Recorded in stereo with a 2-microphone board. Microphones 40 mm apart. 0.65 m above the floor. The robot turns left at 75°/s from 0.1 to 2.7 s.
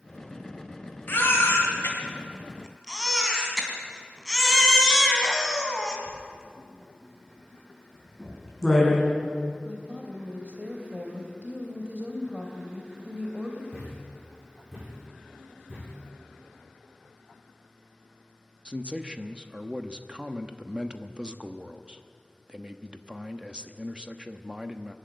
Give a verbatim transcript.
Right. Sensations are what is common to the mental and physical worlds. They may be defined as the intersection of mind and matter.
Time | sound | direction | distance
1.1 | a baby crying | 130° left | 3 m
6.1 | writing | 5° right (ahead or behind) | 5 m
9.7 | a woman speaking | 35° right (ahead or behind) | 3 m
13.7 | a thud | 15° right (ahead or behind) | 8.5 m
18.6 | a man speaking | 25° right (ahead or behind) | 1.0 m